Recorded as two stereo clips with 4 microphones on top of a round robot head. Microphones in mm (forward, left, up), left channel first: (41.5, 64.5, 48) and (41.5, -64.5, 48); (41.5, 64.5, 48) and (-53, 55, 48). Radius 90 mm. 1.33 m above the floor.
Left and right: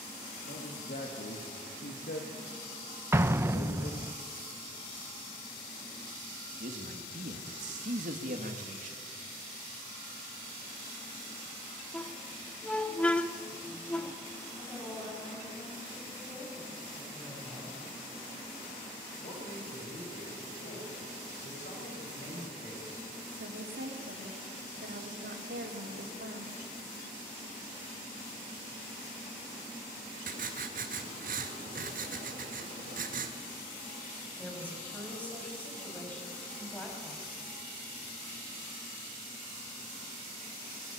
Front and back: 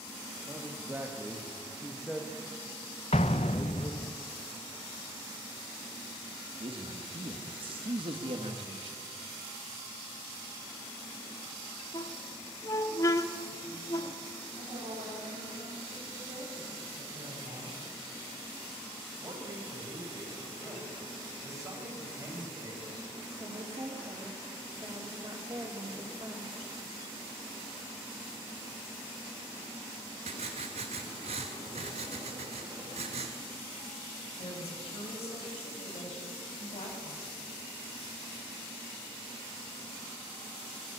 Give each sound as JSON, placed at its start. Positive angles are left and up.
{"t": 0.5, "sound": "a man speaking", "azimuth_deg": 120, "distance_m": 2.5}
{"t": 3.1, "sound": "an explosion", "azimuth_deg": -20, "distance_m": 0.5}
{"t": 6.6, "sound": "a man speaking", "azimuth_deg": -125, "distance_m": 2.0}
{"t": 11.9, "sound": "a squeak", "azimuth_deg": 15, "distance_m": 0.8}
{"t": 14.6, "sound": "a woman speaking", "azimuth_deg": 160, "distance_m": 8.0}
{"t": 19.2, "sound": "a man speaking", "azimuth_deg": 135, "distance_m": 8.5}
{"t": 23.3, "sound": "a woman speaking", "azimuth_deg": -105, "distance_m": 3.5}
{"t": 30.3, "sound": "writing", "azimuth_deg": -125, "distance_m": 1.4}
{"t": 34.4, "sound": "a woman speaking", "azimuth_deg": 10, "distance_m": 7.0}